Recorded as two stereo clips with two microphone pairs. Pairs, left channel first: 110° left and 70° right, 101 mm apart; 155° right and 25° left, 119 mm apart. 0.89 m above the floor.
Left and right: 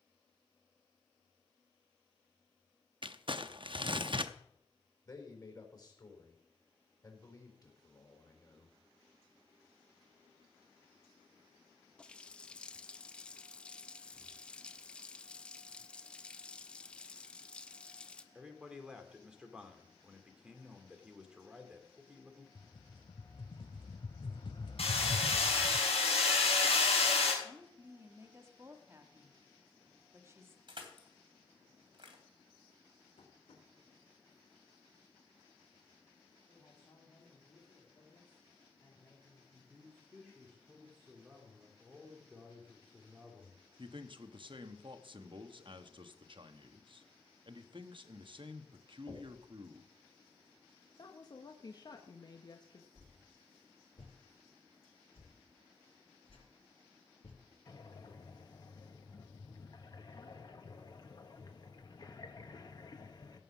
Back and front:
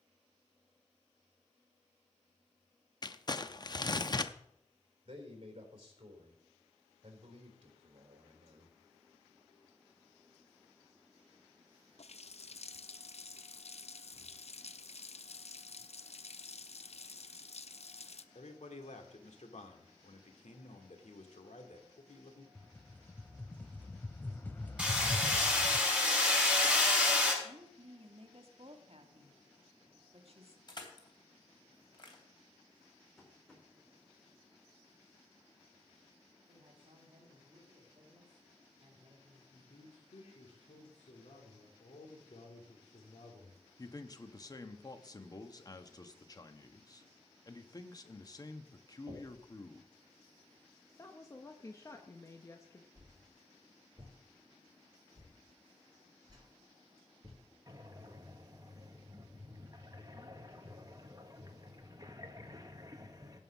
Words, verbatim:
They made up a story and believed it for all I know. Everybody laughed at Mister Bonner when it became known that he was to ride that pokey-looking... Mm-hmm, make us both happy. But she's... He thinks with the same thought symbols as does the Chinese, and he thinks in the same peculiar groove. That was a lucky shot you made yesterday.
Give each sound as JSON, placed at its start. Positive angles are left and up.
{"t": 3.0, "sound": "crumpling", "azimuth_deg": -105, "distance_m": 0.6}
{"t": 5.0, "sound": "a man speaking", "azimuth_deg": 60, "distance_m": 4.0}
{"t": 12.0, "sound": "a running tap", "azimuth_deg": -170, "distance_m": 0.5}
{"t": 18.4, "sound": "a man speaking", "azimuth_deg": -150, "distance_m": 2.0}
{"t": 22.6, "sound": "a rattle", "azimuth_deg": 130, "distance_m": 1.1}
{"t": 24.8, "sound": "hammering", "azimuth_deg": 105, "distance_m": 6.0}
{"t": 27.4, "sound": "a woman speaking", "azimuth_deg": -5, "distance_m": 1.6}
{"t": 30.7, "sound": "crushing", "azimuth_deg": -105, "distance_m": 3.0}
{"t": 33.2, "sound": "tapping", "azimuth_deg": 120, "distance_m": 2.5}
{"t": 36.5, "sound": "a man speaking", "azimuth_deg": 65, "distance_m": 3.5}
{"t": 39.5, "sound": "a man speaking", "azimuth_deg": -150, "distance_m": 2.5}
{"t": 43.8, "sound": "a man speaking", "azimuth_deg": -100, "distance_m": 1.1}
{"t": 49.1, "sound": "knocking", "azimuth_deg": 70, "distance_m": 3.0}
{"t": 51.0, "sound": "a woman speaking", "azimuth_deg": 145, "distance_m": 1.0}
{"t": 53.0, "sound": "a whoosh", "azimuth_deg": 80, "distance_m": 5.5}
{"t": 57.7, "sound": "breathing", "azimuth_deg": 75, "distance_m": 1.3}